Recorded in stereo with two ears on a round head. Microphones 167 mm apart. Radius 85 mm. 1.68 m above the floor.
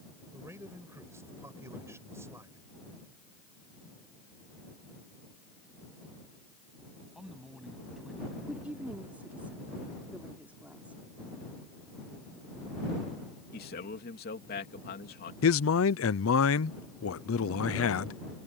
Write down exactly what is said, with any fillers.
The rate of increased population slackened. On the morning of the twenty-fifth... Good evening, citizen, filling his glass. He settled himself back upon his haunches. His mind and mine, what little I had,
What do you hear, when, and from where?
0.3 s a man speaking: 15° right (ahead or behind)
7.2 s a man speaking: centre (ahead or behind)
8.5 s a woman speaking: 10° right (ahead or behind)
13.5 s a man speaking: 60° left (ahead or behind)
15.4 s a man speaking: 85° left